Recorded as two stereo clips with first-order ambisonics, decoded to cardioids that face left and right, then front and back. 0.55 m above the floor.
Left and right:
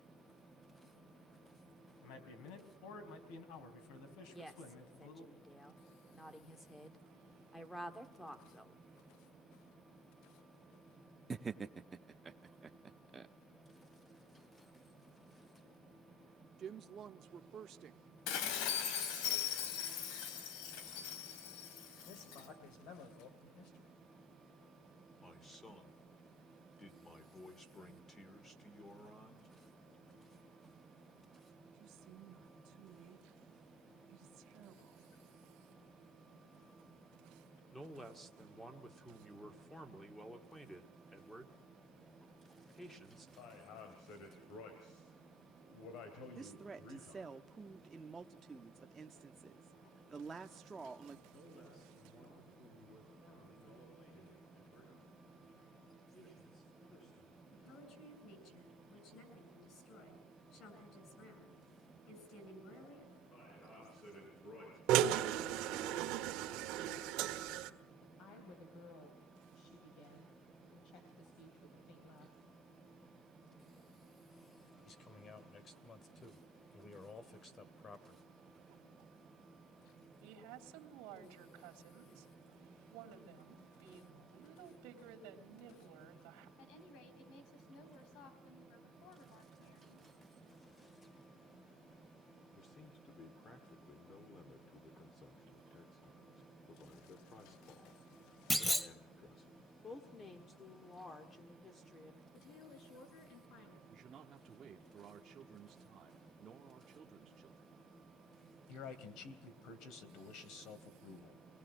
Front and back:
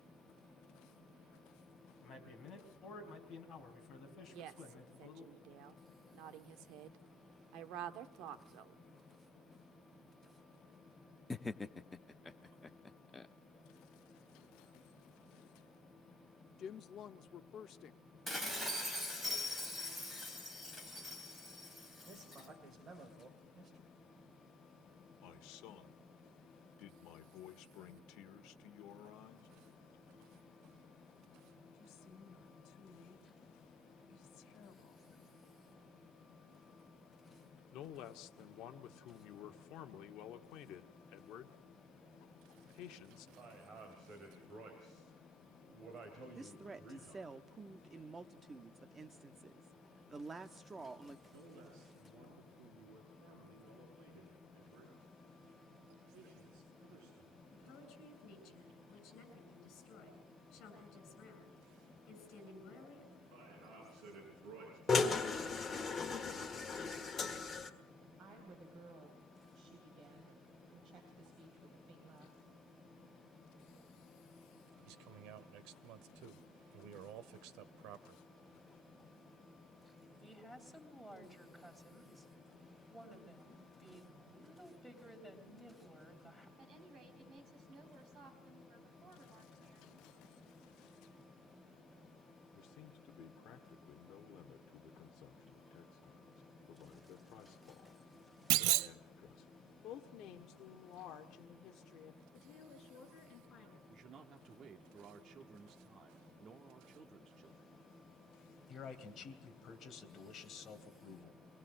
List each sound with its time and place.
2.0 s a man speaking: 70° left, 4.5 m
4.3 s a woman speaking: straight behind, 1.3 m
11.3 s laughter: 60° right, 0.6 m
16.6 s a woman speaking: 45° right, 0.8 m
18.3 s dishes clattering: 90° left, 2.5 m
22.0 s a man speaking: 115° left, 3 m
25.2 s a man speaking: 15° left, 1.9 m
31.7 s a woman speaking: 40° right, 2 m
37.7 s a man speaking: straight ahead, 1.6 m
43.4 s a man speaking: 120° left, 3.5 m
46.4 s a woman speaking: 135° right, 0.6 m
51.3 s a man speaking: 155° left, 7 m
57.5 s a woman speaking: 45° left, 7.5 m
63.3 s a man speaking: 145° left, 7 m
64.9 s a drill: 70° right, 1.7 m
68.0 s a woman speaking: 125° left, 3 m
74.9 s a man speaking: 155° left, 1.8 m
80.2 s a woman speaking: 100° right, 3 m
86.6 s a woman speaking: 120° left, 4 m
92.5 s a man speaking: 30° left, 1.6 m
98.5 s a clunk: straight behind, 0.6 m
99.8 s a woman speaking: 25° left, 1.4 m
102.3 s a woman speaking: 55° left, 6.5 m
103.9 s a man speaking: 135° right, 1.2 m
108.7 s a man speaking: 60° left, 3 m